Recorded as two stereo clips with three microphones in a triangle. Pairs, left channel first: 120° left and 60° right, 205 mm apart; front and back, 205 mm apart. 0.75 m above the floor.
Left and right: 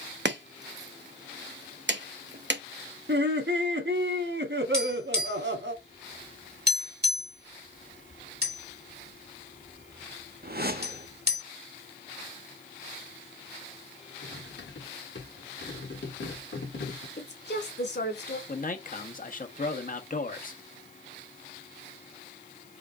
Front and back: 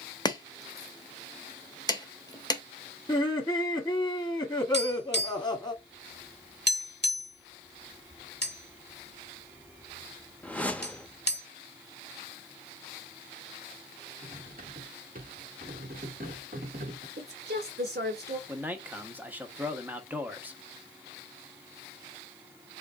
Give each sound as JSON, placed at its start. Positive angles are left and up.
{"t": 0.2, "sound": "chopping", "azimuth_deg": -70, "distance_m": 0.8}
{"t": 3.1, "sound": "laughter", "azimuth_deg": -70, "distance_m": 1.4}
{"t": 4.7, "sound": "tapping", "azimuth_deg": -30, "distance_m": 2.5}
{"t": 10.4, "sound": "a whoosh", "azimuth_deg": -85, "distance_m": 0.6}
{"t": 14.2, "sound": "cutlery clinking", "azimuth_deg": 140, "distance_m": 1.1}
{"t": 17.2, "sound": "a woman speaking", "azimuth_deg": 150, "distance_m": 1.8}
{"t": 18.5, "sound": "a man speaking", "azimuth_deg": 105, "distance_m": 0.9}